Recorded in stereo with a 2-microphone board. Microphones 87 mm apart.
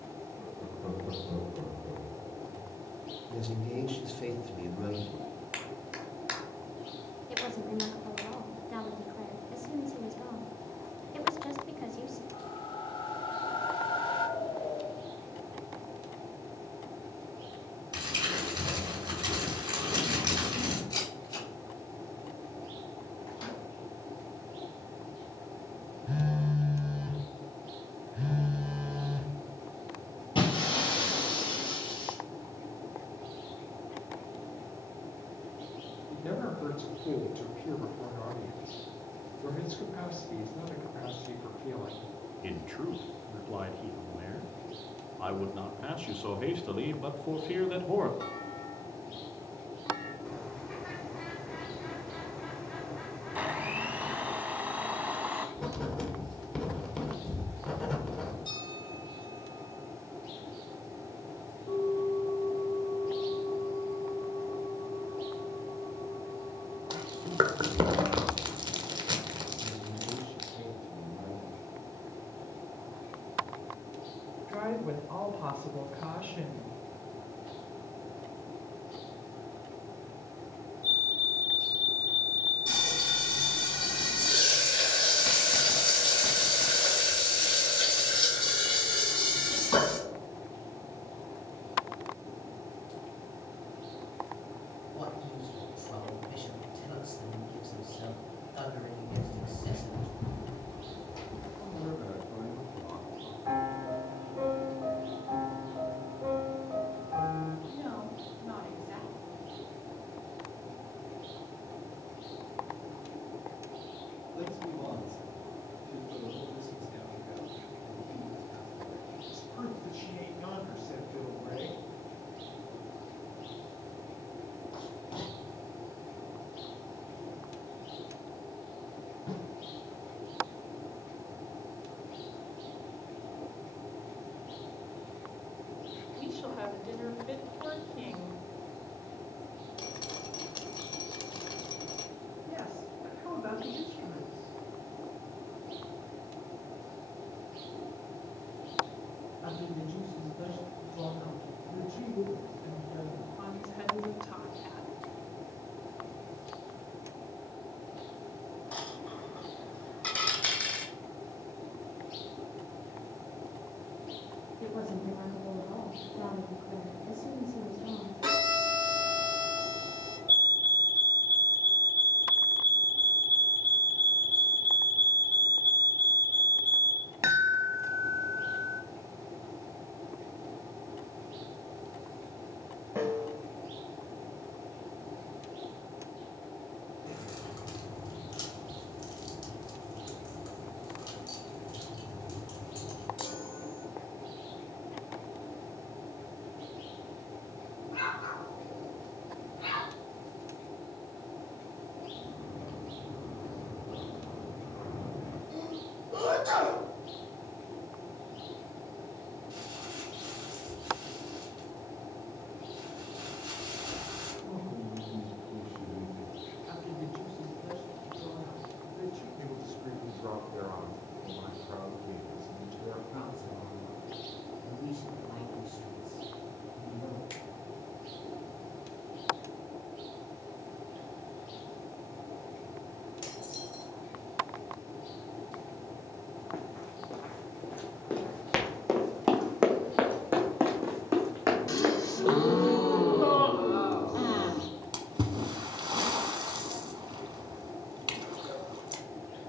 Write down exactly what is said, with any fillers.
He has engaged his faith to be right. It wasn't remarkable at all, Dowling declared, as soon as he was gone. It was just because you said... It never hurts a fool to appear before an audience, for his capacity is not a capacity for feeling. In truth, replied he of Mayor, I would not pass you so hastily, but for fear that horrible. Drive with all possible caution. What news does this level Bishop tell us that he gives himself thundering against excessive? Somewhere about five o'clock. No, not exactly. Let's move on, sir. We've put a little distance down the valley, and he was half the way. It's proof that she ain't yonder, said Fiddle Gray. We shall have a dinner fit for a king. Yes, but how about the instruments? After the juice is best drawn out, retrieve it and uh, on his head with a top hat. It wasn't remarkable at all, Dowling declared, as soon as he was gone. After the juice is best drawn out, retrieve They will discreetly drop their arms before my proud gaze and into their crowns of honor, and we should find instruments. No.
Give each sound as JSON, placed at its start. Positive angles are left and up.
{"t": 0.4, "sound": "laughter", "side_deg": -10, "distance_m": 1.9}
{"t": 3.3, "sound": "a man speaking", "side_deg": 5, "distance_m": 1.3}
{"t": 5.5, "sound": "a clap", "side_deg": -15, "distance_m": 2.0}
{"t": 7.3, "sound": "a woman speaking", "side_deg": 5, "distance_m": 1.1}
{"t": 12.3, "sound": "a whoosh", "side_deg": 85, "distance_m": 0.8}
{"t": 17.9, "sound": "crumpling", "side_deg": -60, "distance_m": 3.0}
{"t": 20.9, "sound": "a camera shutter", "side_deg": 50, "distance_m": 4.0}
{"t": 23.3, "sound": "a microwave", "side_deg": 60, "distance_m": 3.5}
{"t": 26.1, "sound": "a phone buzzing", "side_deg": -15, "distance_m": 0.9}
{"t": 30.4, "sound": "breaking glass", "side_deg": 75, "distance_m": 3.5}
{"t": 36.1, "sound": "a man speaking", "side_deg": 20, "distance_m": 1.0}
{"t": 42.4, "sound": "a man speaking", "side_deg": -10, "distance_m": 0.7}
{"t": 48.2, "sound": "a clunk", "side_deg": 55, "distance_m": 0.9}
{"t": 50.2, "sound": "a bird", "side_deg": 10, "distance_m": 1.1}
{"t": 53.4, "sound": "a blender", "side_deg": -15, "distance_m": 0.8}
{"t": 55.6, "sound": "writing", "side_deg": 10, "distance_m": 1.7}
{"t": 58.5, "sound": "a bell", "side_deg": 70, "distance_m": 4.0}
{"t": 61.7, "sound": "a bell", "side_deg": 80, "distance_m": 3.5}
{"t": 66.9, "sound": "chewing", "side_deg": -60, "distance_m": 0.8}
{"t": 69.6, "sound": "a man speaking", "side_deg": -55, "distance_m": 2.5}
{"t": 74.5, "sound": "a woman speaking", "side_deg": -20, "distance_m": 1.5}
{"t": 80.8, "sound": "a fire alarm", "side_deg": 30, "distance_m": 1.8}
{"t": 82.7, "sound": "frying", "side_deg": 70, "distance_m": 4.0}
{"t": 95.0, "sound": "a man speaking", "side_deg": 70, "distance_m": 4.0}
{"t": 99.1, "sound": "running footsteps", "side_deg": 60, "distance_m": 3.5}
{"t": 101.6, "sound": "a man speaking", "side_deg": 20, "distance_m": 0.9}
{"t": 103.5, "sound": "a piano", "side_deg": -45, "distance_m": 0.9}
{"t": 107.7, "sound": "a woman speaking", "side_deg": -20, "distance_m": 2.0}
{"t": 114.3, "sound": "a man speaking", "side_deg": 20, "distance_m": 2.5}
{"t": 119.3, "sound": "a man speaking", "side_deg": 40, "distance_m": 2.5}
{"t": 124.7, "sound": "writing", "side_deg": 80, "distance_m": 3.5}
{"t": 129.3, "sound": "a snare drum", "side_deg": 65, "distance_m": 2.5}
{"t": 136.2, "sound": "a woman speaking", "side_deg": -5, "distance_m": 1.4}
{"t": 139.8, "sound": "dripping", "side_deg": 65, "distance_m": 0.7}
{"t": 142.5, "sound": "a woman speaking", "side_deg": -30, "distance_m": 1.2}
{"t": 149.4, "sound": "a woman speaking", "side_deg": 50, "distance_m": 3.5}
{"t": 153.4, "sound": "a woman speaking", "side_deg": -5, "distance_m": 1.0}
{"t": 158.7, "sound": "a dropped coin", "side_deg": 15, "distance_m": 1.1}
{"t": 164.6, "sound": "a woman speaking", "side_deg": 45, "distance_m": 2.5}
{"t": 168.2, "sound": "a violin", "side_deg": -55, "distance_m": 1.4}
{"t": 170.3, "sound": "a fire alarm", "side_deg": 25, "distance_m": 3.5}
{"t": 177.2, "sound": "a chime", "side_deg": -35, "distance_m": 0.6}
{"t": 182.9, "sound": "a snare drum", "side_deg": -30, "distance_m": 0.8}
{"t": 187.1, "sound": "keys jangling", "side_deg": 55, "distance_m": 1.5}
{"t": 193.2, "sound": "a chime", "side_deg": 80, "distance_m": 1.0}
{"t": 197.9, "sound": "an explosion", "side_deg": 85, "distance_m": 2.0}
{"t": 202.1, "sound": "snoring", "side_deg": 50, "distance_m": 2.5}
{"t": 205.5, "sound": "a sneeze", "side_deg": -75, "distance_m": 3.0}
{"t": 209.5, "sound": "crumpling", "side_deg": -60, "distance_m": 2.5}
{"t": 214.4, "sound": "a man speaking", "side_deg": -10, "distance_m": 1.2}
{"t": 216.7, "sound": "a woman speaking", "side_deg": 0, "distance_m": 1.5}
{"t": 219.4, "sound": "a man speaking", "side_deg": -55, "distance_m": 1.1}
{"t": 223.1, "sound": "a man speaking", "side_deg": 45, "distance_m": 2.0}
{"t": 227.3, "sound": "a finger snap", "side_deg": 80, "distance_m": 4.0}
{"t": 233.2, "sound": "dishes clattering", "side_deg": 65, "distance_m": 1.9}
{"t": 236.5, "sound": "running footsteps", "side_deg": 40, "distance_m": 2.0}
{"t": 241.7, "sound": "a gasp", "side_deg": 40, "distance_m": 0.7}
{"t": 244.9, "sound": "a splash", "side_deg": -65, "distance_m": 0.9}